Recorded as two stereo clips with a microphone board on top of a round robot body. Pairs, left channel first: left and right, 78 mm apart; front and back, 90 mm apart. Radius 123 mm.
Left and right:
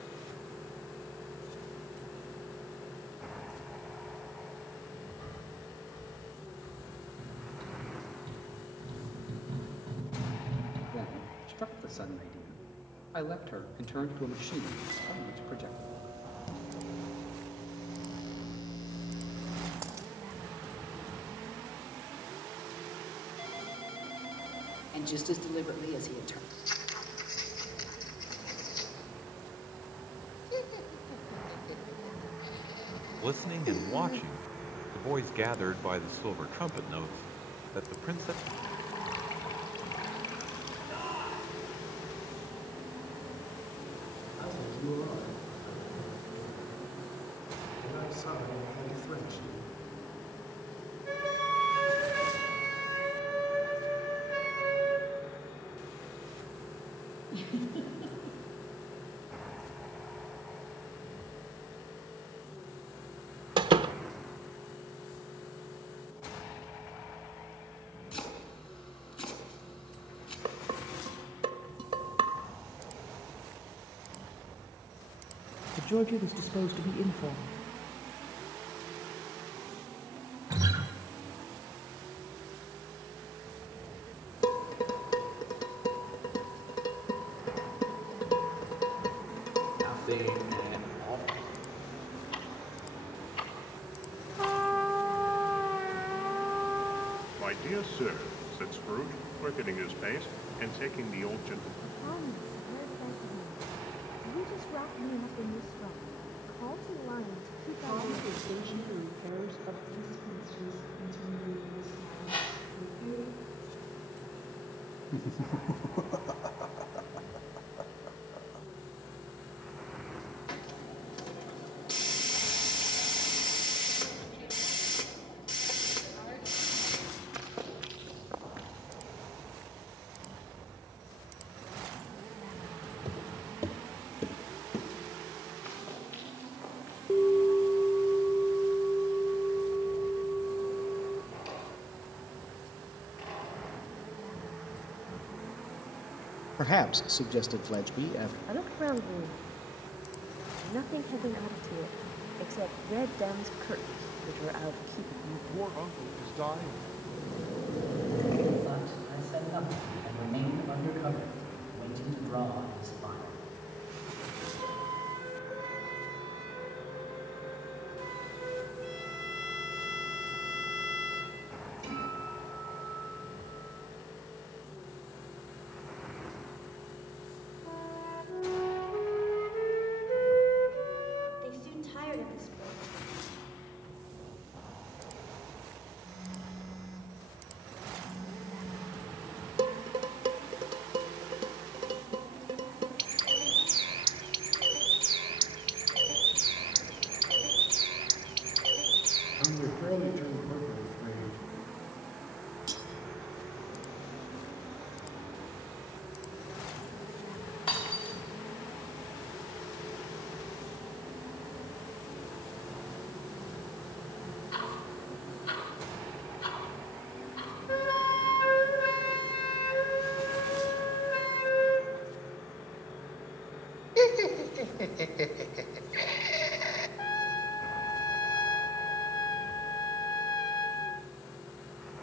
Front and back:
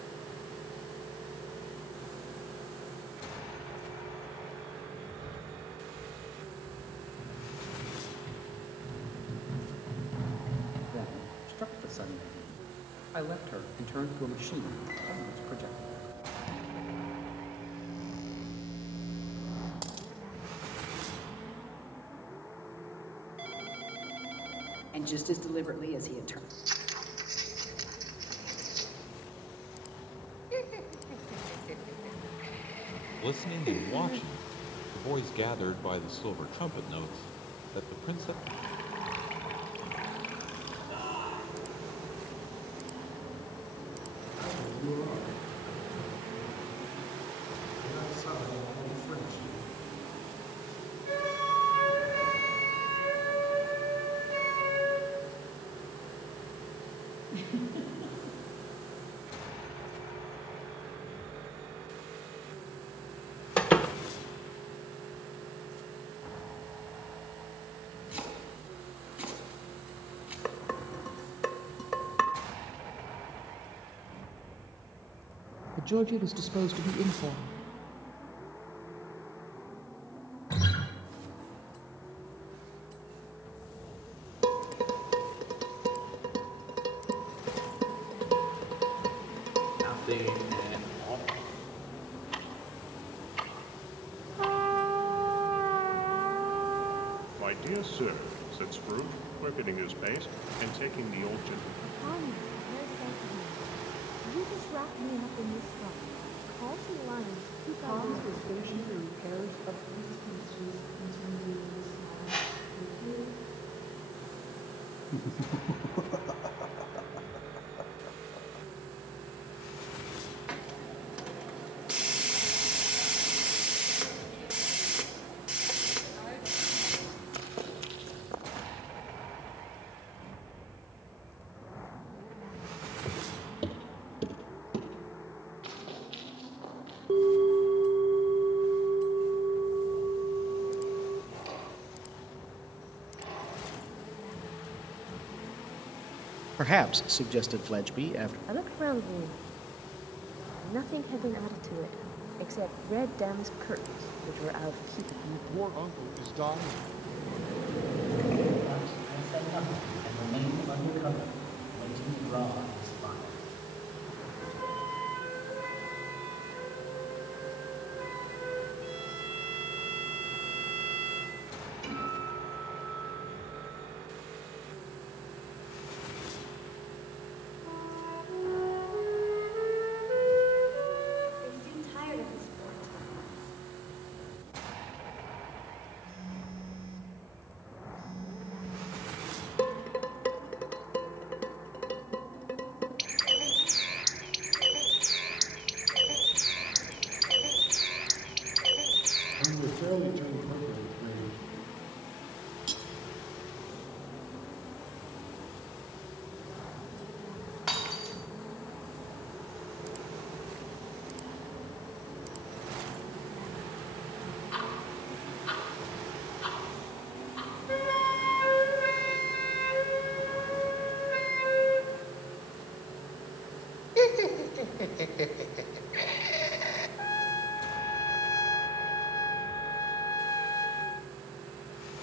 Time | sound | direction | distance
5.2 | breathing | 135° left | 3.5 m
7.2 | cutlery clinking | 125° right | 6 m
10.9 | a man speaking | 120° left | 2.5 m
14.9 | a microwave | 130° right | 6.5 m
16.5 | a microwave | 60° left | 5.5 m
19.8 | a dropped coin | 155° right | 1.3 m
23.4 | a ringtone | 105° left | 1.5 m
24.9 | a man speaking | 70° left | 1.8 m
26.5 | scissors | 130° left | 1.4 m
30.5 | laughter | 70° left | 0.7 m
33.2 | a man speaking | 25° right | 0.5 m
38.4 | dripping | 75° left | 4.5 m
40.9 | a shout | 160° left | 8 m
44.4 | a man speaking | 60° left | 4 m
51.0 | a flute | 170° right | 5 m
57.3 | a giggle | 115° left | 5.5 m
63.6 | a door slam | 80° right | 0.7 m
68.1 | chopping | 105° left | 4.5 m
70.5 | dishes clattering | 90° right | 1.0 m
75.8 | a woman speaking | 145° left | 1.1 m
80.5 | a guitar | 60° right | 1.0 m
84.4 | dishes clattering | 135° left | 0.9 m
89.8 | a man speaking | 140° right | 4 m
91.3 | ticking | 85° left | 3.5 m
94.4 | a trumpet | straight behind | 0.7 m
97.4 | a man speaking | 165° left | 1.2 m
101.8 | a woman speaking | 120° left | 0.7 m
107.8 | a woman speaking | 120° right | 1.2 m
109.9 | a woman speaking | 135° left | 10 m
112.3 | a whoosh | 80° left | 3.5 m
115.1 | laughter | 50° left | 0.6 m
120.5 | a hiss | 100° left | 2 m
127.3 | running footsteps | 175° right | 3.5 m
133.1 | footsteps | 110° right | 1.7 m
135.6 | running footsteps | 160° left | 8 m
137.1 | a bell | 165° left | 1.6 m
141.3 | a drawer | 130° left | 9.5 m
146.6 | a man speaking | 95° left | 0.9 m
148.5 | a woman speaking | 135° right | 0.9 m
155.2 | a man speaking | 160° right | 0.6 m
157.1 | boiling | 65° left | 7 m
158.7 | a man speaking | 150° right | 6.5 m
164.4 | a flute | 125° right | 9.5 m
168.8 | a violin | 170° right | 5 m
171.8 | a guitar | 135° right | 8.5 m
177.7 | a flute | 135° left | 3 m
181.4 | a woman speaking | 110° left | 5.5 m
186.0 | a phone buzzing | straight behind | 3.5 m
189.6 | dishes clattering | 75° right | 0.6 m
193.0 | a bird | 95° right | 0.7 m
199.4 | a man speaking | 145° left | 3 m
202.7 | cutlery clinking | 140° right | 1.3 m
207.7 | breaking glass | 90° left | 5 m
214.5 | ticking | 75° left | 4 m
217.7 | a flute | 80° left | 3 m
224.0 | laughter | 55° left | 1.6 m
227.0 | a trumpet | 60° left | 0.6 m